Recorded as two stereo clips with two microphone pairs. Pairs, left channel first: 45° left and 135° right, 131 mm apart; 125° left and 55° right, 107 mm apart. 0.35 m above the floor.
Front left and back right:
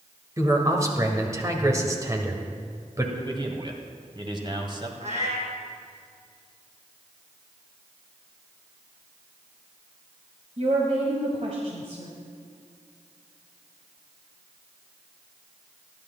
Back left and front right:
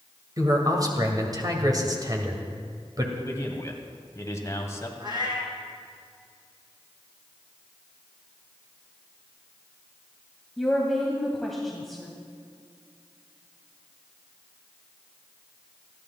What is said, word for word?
To her offspring the tigress is tender. But to begin with, it is now seven. You are evading the question, sir.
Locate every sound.
0.4 s a man speaking: 80° right, 1.8 m
3.2 s a man speaking: straight behind, 1.9 m
5.0 s a cat meowing: 105° right, 3 m
10.6 s a woman speaking: 145° right, 1.7 m